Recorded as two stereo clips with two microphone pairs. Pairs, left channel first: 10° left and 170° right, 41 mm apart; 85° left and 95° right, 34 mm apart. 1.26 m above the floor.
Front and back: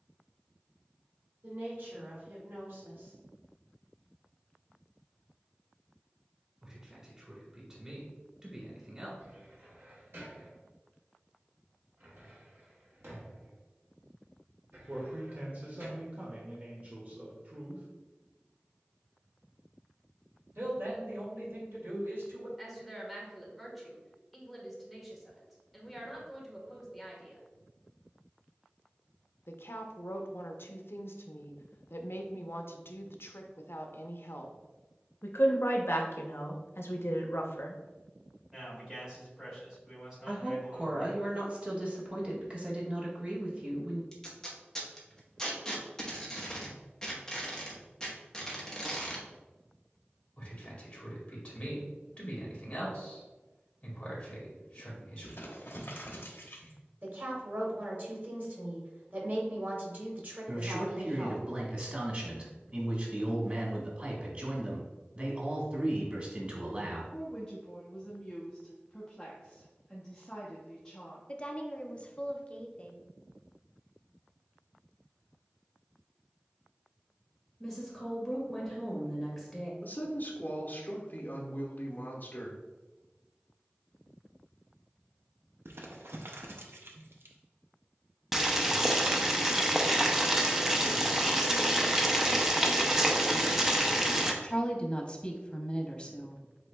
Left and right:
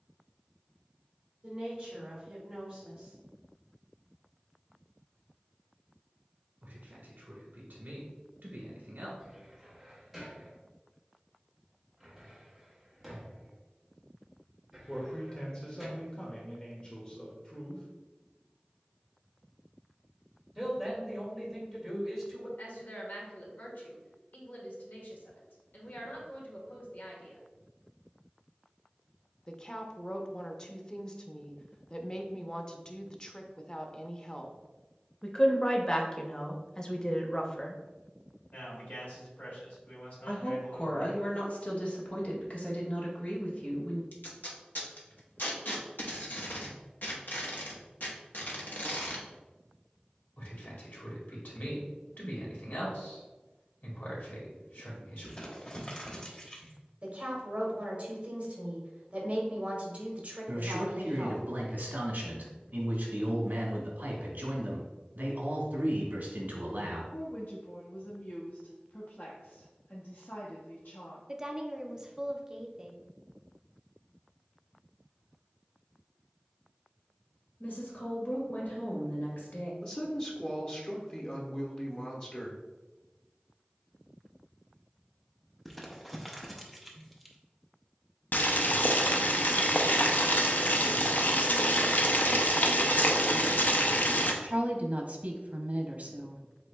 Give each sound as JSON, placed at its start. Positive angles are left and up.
{"t": 1.4, "sound": "a woman speaking", "azimuth_deg": -145, "distance_m": 1.9}
{"t": 6.6, "sound": "a man speaking", "azimuth_deg": -110, "distance_m": 1.3}
{"t": 9.2, "sound": "a cupboard door", "azimuth_deg": 180, "distance_m": 1.4}
{"t": 14.9, "sound": "a man speaking", "azimuth_deg": 145, "distance_m": 0.9}
{"t": 20.6, "sound": "a man speaking", "azimuth_deg": 170, "distance_m": 2.0}
{"t": 22.6, "sound": "a woman speaking", "azimuth_deg": 100, "distance_m": 1.3}
{"t": 29.5, "sound": "a woman speaking", "azimuth_deg": 20, "distance_m": 0.6}
{"t": 35.2, "sound": "a woman speaking", "azimuth_deg": 20, "distance_m": 0.7}
{"t": 38.5, "sound": "a man speaking", "azimuth_deg": 110, "distance_m": 2.0}
{"t": 40.3, "sound": "a woman speaking", "azimuth_deg": 130, "distance_m": 1.3}
{"t": 44.1, "sound": "tape being pulled", "azimuth_deg": 85, "distance_m": 1.0}
{"t": 50.4, "sound": "a man speaking", "azimuth_deg": 65, "distance_m": 1.8}
{"t": 55.2, "sound": "crumpling", "azimuth_deg": 25, "distance_m": 0.9}
{"t": 57.0, "sound": "a woman speaking", "azimuth_deg": -135, "distance_m": 1.4}
{"t": 60.5, "sound": "a man speaking", "azimuth_deg": -115, "distance_m": 1.5}
{"t": 67.1, "sound": "a woman speaking", "azimuth_deg": 75, "distance_m": 0.8}
{"t": 71.3, "sound": "a woman speaking", "azimuth_deg": -30, "distance_m": 0.6}
{"t": 77.6, "sound": "a woman speaking", "azimuth_deg": 100, "distance_m": 1.9}
{"t": 79.8, "sound": "a man speaking", "azimuth_deg": 45, "distance_m": 0.9}
{"t": 85.7, "sound": "crumpling", "azimuth_deg": 175, "distance_m": 0.6}
{"t": 88.3, "sound": "boiling", "azimuth_deg": 105, "distance_m": 0.5}
{"t": 94.4, "sound": "a woman speaking", "azimuth_deg": -55, "distance_m": 0.6}